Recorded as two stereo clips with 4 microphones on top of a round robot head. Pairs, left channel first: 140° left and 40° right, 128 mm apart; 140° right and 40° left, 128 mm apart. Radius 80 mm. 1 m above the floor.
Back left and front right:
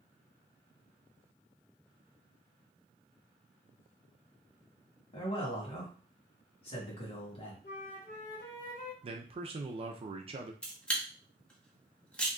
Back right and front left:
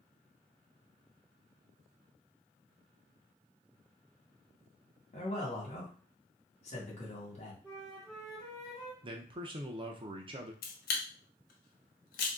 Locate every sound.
5.1 s a man speaking: 175° right, 1.6 m
7.6 s a flute: 125° left, 1.4 m
9.0 s a man speaking: 5° right, 0.6 m
10.6 s a camera shutter: 140° right, 0.9 m